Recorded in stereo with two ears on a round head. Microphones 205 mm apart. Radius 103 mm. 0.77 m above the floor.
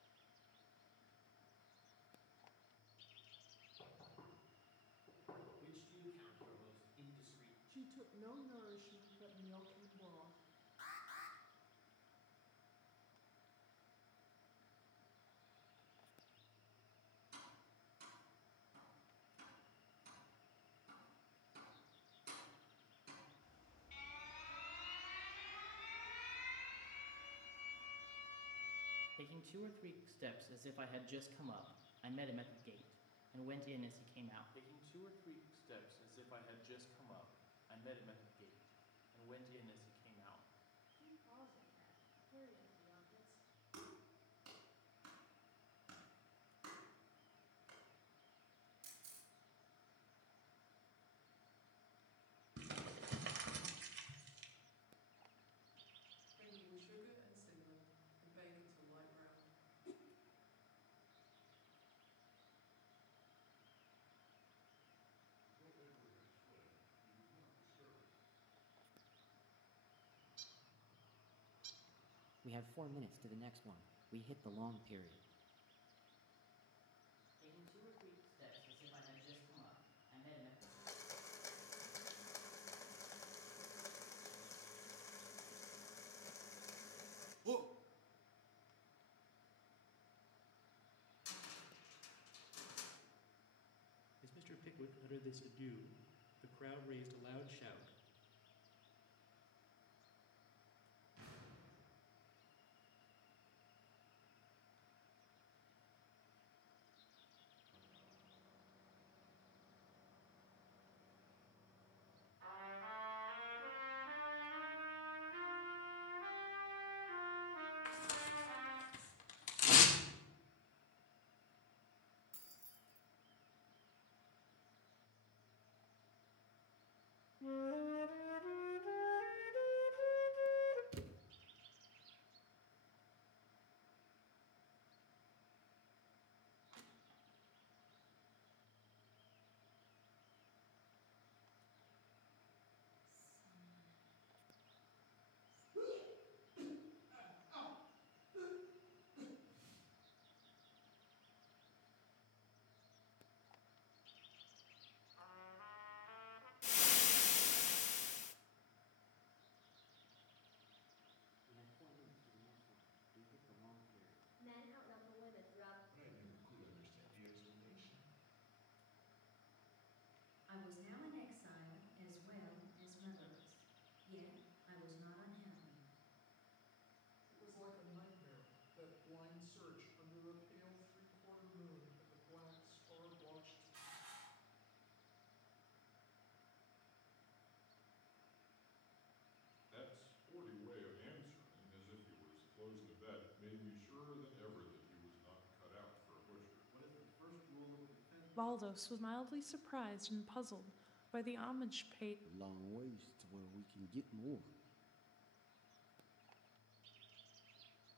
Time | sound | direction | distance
3.8 | knocking | 20° left (ahead or behind) | 6.5 m
5.6 | a man speaking | 5° right (ahead or behind) | 7.5 m
7.7 | a woman speaking | 15° right (ahead or behind) | 1.2 m
10.8 | an alarm | 35° left (ahead or behind) | 2 m
17.3 | tapping | 50° right (ahead or behind) | 7.5 m
23.4 | an alarm | 35° left (ahead or behind) | 6.5 m
29.2 | a man speaking | 35° right (ahead or behind) | 1.0 m
34.5 | a man speaking | 20° left (ahead or behind) | 1.9 m
41.0 | a woman speaking | 30° right (ahead or behind) | 4 m
43.7 | a clap | 70° right (ahead or behind) | 6 m
48.8 | a camera shutter | 75° right (ahead or behind) | 6.5 m
52.6 | crumpling | 50° right (ahead or behind) | 1.6 m
56.4 | a woman speaking | 60° right (ahead or behind) | 4.5 m
59.9 | a whoosh | 50° left (ahead or behind) | 1.4 m
65.4 | a man speaking | 20° right (ahead or behind) | 8.5 m
70.2 | a bird | 55° right (ahead or behind) | 1.3 m
72.4 | a man speaking | 25° right (ahead or behind) | 0.6 m
77.4 | a man speaking | 20° right (ahead or behind) | 6.5 m
80.6 | a blender | 15° left (ahead or behind) | 0.8 m
87.5 | a shout | 55° right (ahead or behind) | 0.8 m
91.2 | a cupboard door | 75° left (ahead or behind) | 2.5 m
94.2 | a man speaking | 50° left (ahead or behind) | 1.8 m
101.2 | an explosion | 65° right (ahead or behind) | 6.5 m
107.7 | a microwave | 10° right (ahead or behind) | 1.1 m
112.4 | a trumpet | 60° right (ahead or behind) | 5.5 m
117.8 | tearing paper | 35° left (ahead or behind) | 1.8 m
122.3 | keys jangling | 15° right (ahead or behind) | 2.5 m
127.4 | a flute | 30° left (ahead or behind) | 0.7 m
130.9 | a thud | 60° right (ahead or behind) | 0.7 m
136.7 | crushing | 55° right (ahead or behind) | 1.2 m
143.1 | whispering | 55° right (ahead or behind) | 3.5 m
145.7 | a shout | 85° right | 7.5 m
149.4 | a whoosh | 70° right (ahead or behind) | 4.5 m
155.2 | a trumpet | 75° left (ahead or behind) | 1.2 m
156.6 | frying | 30° left (ahead or behind) | 0.6 m
161.5 | a man speaking | 15° left (ahead or behind) | 2 m
164.4 | a woman speaking | 40° left (ahead or behind) | 2.5 m
165.9 | a man speaking | 50° right (ahead or behind) | 8 m
170.5 | a woman speaking | 60° right (ahead or behind) | 5 m
177.3 | a woman speaking | 5° left (ahead or behind) | 8.5 m
183.7 | dishes clattering | 80° right | 7.5 m
189.7 | a man speaking | centre (ahead or behind) | 7 m
196.7 | a man speaking | 70° right (ahead or behind) | 4 m
198.4 | a woman speaking | centre (ahead or behind) | 0.7 m
202.2 | a man speaking | 25° right (ahead or behind) | 0.5 m